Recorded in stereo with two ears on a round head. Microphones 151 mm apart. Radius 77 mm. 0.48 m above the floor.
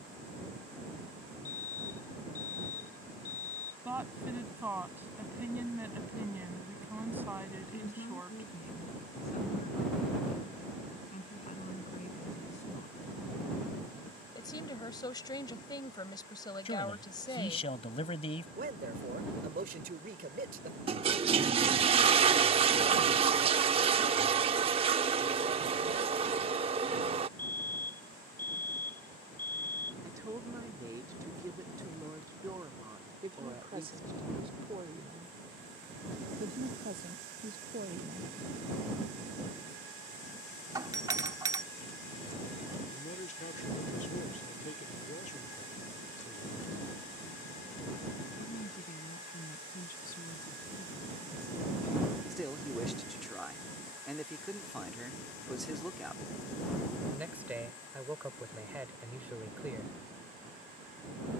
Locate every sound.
1.4 s a fire alarm: 50° left (ahead or behind)
3.9 s a woman speaking: 15° right (ahead or behind)
7.7 s a woman speaking: 45° left (ahead or behind)
14.3 s a woman speaking: 25° left (ahead or behind)
16.6 s a man speaking: 35° left (ahead or behind)
18.6 s a man speaking: 55° right (ahead or behind)
20.9 s a toilet flushing: 35° right (ahead or behind)
27.4 s a fire alarm: 10° left (ahead or behind)
30.0 s a woman speaking: 20° right (ahead or behind)
33.2 s a woman speaking: 30° right (ahead or behind)
36.4 s a woman speaking: 50° right (ahead or behind)
40.8 s a doorbell: 20° right (ahead or behind)
42.9 s a man speaking: 45° left (ahead or behind)
48.4 s a woman speaking: 55° left (ahead or behind)
52.3 s a man speaking: centre (ahead or behind)
57.1 s a man speaking: 10° right (ahead or behind)